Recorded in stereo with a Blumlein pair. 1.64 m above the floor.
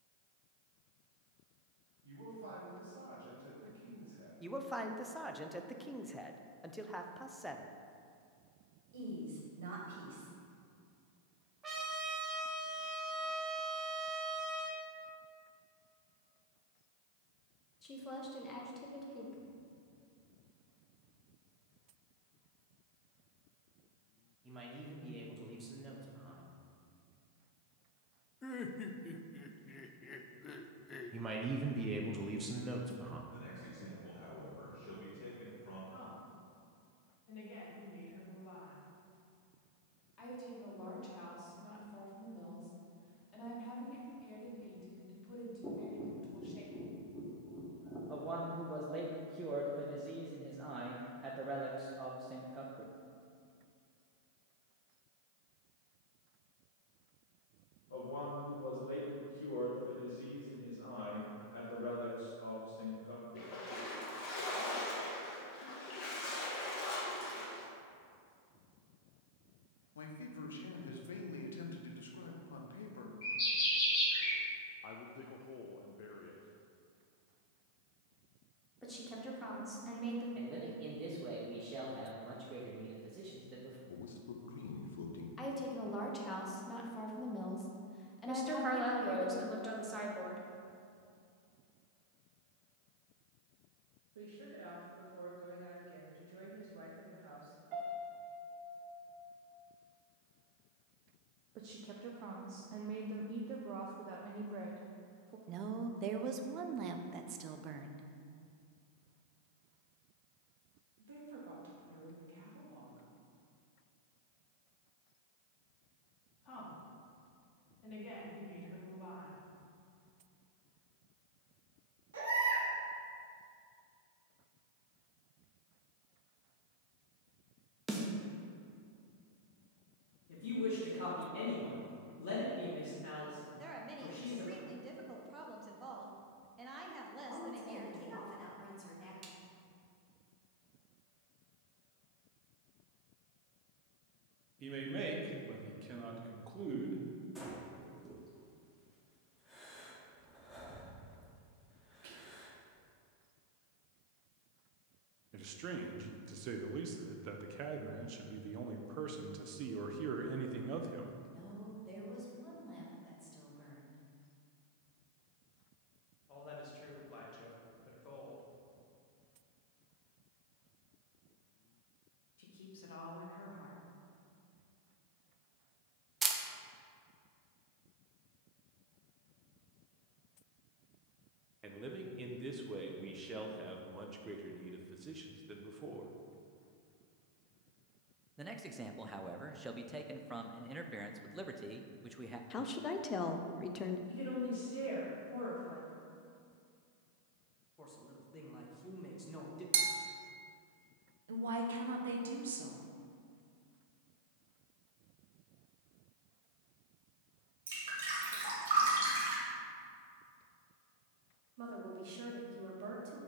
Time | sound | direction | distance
2.0 | a man speaking | 70° right | 2.0 m
4.4 | a man speaking | straight ahead | 0.5 m
8.9 | a woman speaking | 60° right | 1.7 m
11.6 | a trumpet | 20° right | 1.2 m
17.8 | a woman speaking | 20° left | 1.2 m
24.4 | a man speaking | 15° right | 1.3 m
28.4 | laughter | 25° left | 0.6 m
31.1 | a man speaking | 15° right | 0.6 m
33.3 | a man speaking | 40° left | 1.7 m
35.9 | a woman speaking | 50° left | 1.9 m
40.2 | a woman speaking | 30° left | 2 m
45.6 | tapping | 20° left | 1.7 m
48.1 | a man speaking | 20° right | 0.8 m
57.9 | a man speaking | 70° left | 1.2 m
63.4 | a splash | 40° left | 1.6 m
70.0 | a man speaking | 65° left | 0.7 m
73.2 | a bird | 50° left | 2 m
74.8 | a man speaking | 45° left | 0.5 m
78.8 | a woman speaking | 5° left | 1.6 m
80.3 | a man speaking | 30° right | 1.0 m
83.9 | a man speaking | 60° left | 0.7 m
85.4 | a woman speaking | 15° left | 1.1 m
88.3 | a woman speaking | 10° right | 1.2 m
94.2 | a woman speaking | 65° right | 1.1 m
97.7 | a piano | 40° right | 1.3 m
101.5 | a woman speaking | 40° right | 0.6 m
105.5 | a woman speaking | 35° right | 0.6 m
111.0 | a woman speaking | 65° right | 1.3 m
116.5 | a woman speaking | 35° left | 2 m
122.1 | a baby crying | 70° right | 1.5 m
127.9 | a snare drum | 5° right | 1.1 m
130.3 | a woman speaking | 60° left | 2 m
133.6 | a woman speaking | 15° right | 1.1 m
137.2 | a woman speaking | 25° left | 2 m
139.2 | a snare drum | 30° right | 0.9 m
144.6 | a man speaking | 30° right | 1.1 m
147.3 | breathing | 5° left | 1.4 m
152.0 | whispering | 55° right | 0.8 m
155.3 | a man speaking | 40° right | 0.7 m
161.3 | a woman speaking | straight ahead | 1.7 m
166.3 | a man speaking | 35° left | 1.5 m
172.4 | a woman speaking | 60° left | 1.0 m
176.2 | a camera shutter | 15° right | 0.6 m
181.6 | a man speaking | 20° right | 0.7 m
188.4 | a man speaking | 5° right | 0.6 m
192.5 | a woman speaking | 25° left | 0.5 m
194.1 | a woman speaking | 65° left | 2 m
197.8 | a man speaking | 15° left | 1.3 m
199.7 | a bell | 60° right | 0.6 m
201.3 | a woman speaking | 65° right | 0.7 m
207.7 | dripping | 60° right | 1.7 m
211.6 | a woman speaking | 50° right | 1.3 m